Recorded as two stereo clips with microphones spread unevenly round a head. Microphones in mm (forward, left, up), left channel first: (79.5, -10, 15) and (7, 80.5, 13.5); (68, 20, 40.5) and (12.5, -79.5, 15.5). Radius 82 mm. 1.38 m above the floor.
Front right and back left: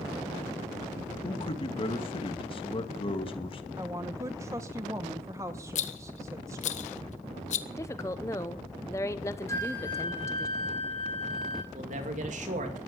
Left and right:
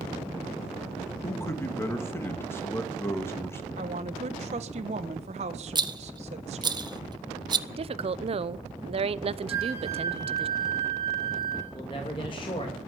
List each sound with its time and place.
1.2 s a man speaking: 10° right, 2.5 m
3.8 s a woman speaking: 155° right, 1.0 m
5.8 s a rattle: 75° right, 1.1 m
7.7 s a woman speaking: 120° right, 0.7 m
9.5 s a flute: 170° left, 2.0 m
11.7 s a man speaking: 120° left, 2.5 m